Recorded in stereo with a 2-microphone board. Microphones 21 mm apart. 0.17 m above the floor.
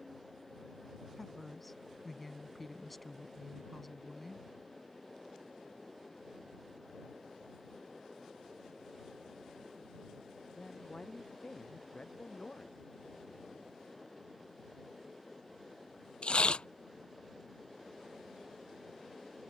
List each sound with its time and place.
1.1 s a woman speaking: 10° left (ahead or behind)
10.6 s a man speaking: 55° left (ahead or behind)
16.2 s tearing paper: 70° left (ahead or behind)